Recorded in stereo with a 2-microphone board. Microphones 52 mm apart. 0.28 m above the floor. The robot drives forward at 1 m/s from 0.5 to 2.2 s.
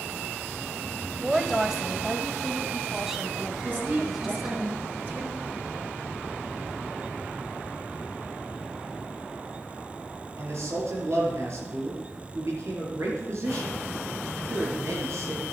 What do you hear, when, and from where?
1.2 s a woman speaking: 10° right (ahead or behind), 0.9 m; by 4.6 s 5° right (ahead or behind), 1.5 m
3.6 s a woman speaking: 35° right (ahead or behind), 3.5 m
10.4 s a man speaking: 60° right (ahead or behind), 5.5 m